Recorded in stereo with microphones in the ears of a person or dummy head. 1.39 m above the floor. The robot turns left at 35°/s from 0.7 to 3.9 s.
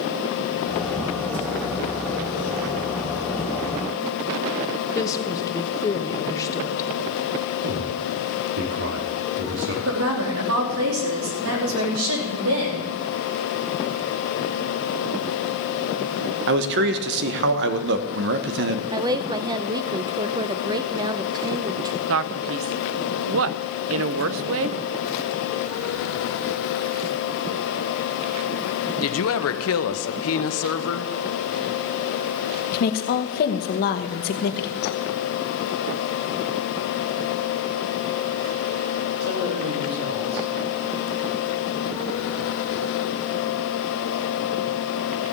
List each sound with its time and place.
5.0 s a woman speaking: 15° left (ahead or behind), 1.3 m
7.6 s a man speaking: 65° right (ahead or behind), 3 m
9.8 s a woman speaking: 75° right (ahead or behind), 3.5 m
16.5 s a man speaking: 65° right (ahead or behind), 1.2 m
18.9 s a woman speaking: 20° right (ahead or behind), 0.7 m
22.1 s a man speaking: 75° right (ahead or behind), 0.7 m
29.0 s a woman speaking: 70° left (ahead or behind), 1.1 m
32.7 s a woman speaking: 50° left (ahead or behind), 1.2 m
39.2 s a man speaking: 80° right, 4.5 m